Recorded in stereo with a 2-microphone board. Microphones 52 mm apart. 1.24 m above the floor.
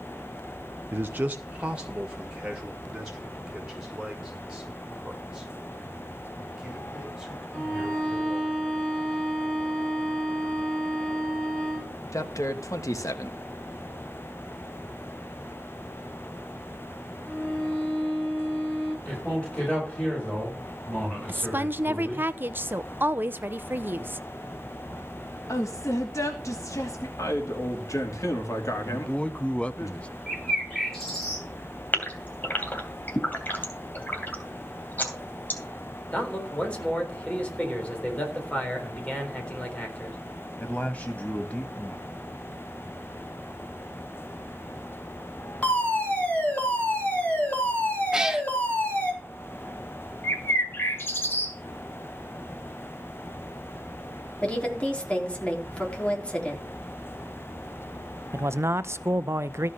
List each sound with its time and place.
0.9 s a man speaking: 40° right (ahead or behind), 0.6 m; by 8.5 s 5° right (ahead or behind), 11 m
7.5 s a violin: 15° left (ahead or behind), 10 m
12.1 s a man speaking: 75° left (ahead or behind), 1.5 m
17.2 s a violin: 20° left (ahead or behind), 9 m
19.1 s a man speaking: 20° left (ahead or behind), 8 m
21.3 s a woman speaking: 40° right (ahead or behind), 0.7 m
25.5 s a woman speaking: 75° left (ahead or behind), 1.5 m
27.2 s a man speaking: 80° left, 3 m
28.9 s a man speaking: 25° left (ahead or behind), 0.6 m
30.3 s a bird: 5° left (ahead or behind), 7.5 m
31.9 s a gasp: 35° left (ahead or behind), 2.5 m
36.1 s a man speaking: 25° left (ahead or behind), 4 m
40.6 s a man speaking: 30° left (ahead or behind), 1.7 m
45.6 s a fire alarm: 30° left (ahead or behind), 4 m
48.1 s a cat meowing: 15° right (ahead or behind), 0.6 m
50.2 s a bird: 45° left (ahead or behind), 2 m
54.4 s a woman speaking: 20° left (ahead or behind), 3.5 m
58.3 s a man speaking: 55° right (ahead or behind), 0.6 m